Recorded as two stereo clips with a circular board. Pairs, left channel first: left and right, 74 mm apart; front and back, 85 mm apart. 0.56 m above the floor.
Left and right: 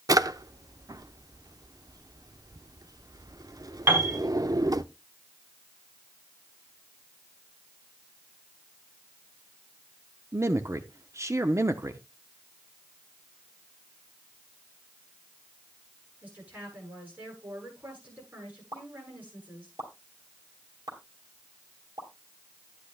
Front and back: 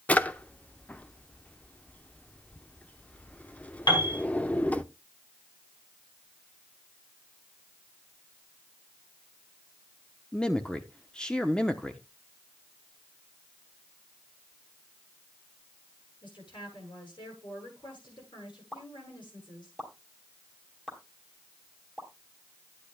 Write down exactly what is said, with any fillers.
Mimicry, sheer mimicry. Mister Tappan was therefore requested to furnish a few reminiscences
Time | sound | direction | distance
0.1 | a drawer | 70° right | 0.6 m
3.9 | a piano | 30° right | 4 m
10.3 | a man speaking | 75° right | 0.8 m
16.2 | a woman speaking | 25° right | 9.5 m
18.7 | a pop | 80° right | 3 m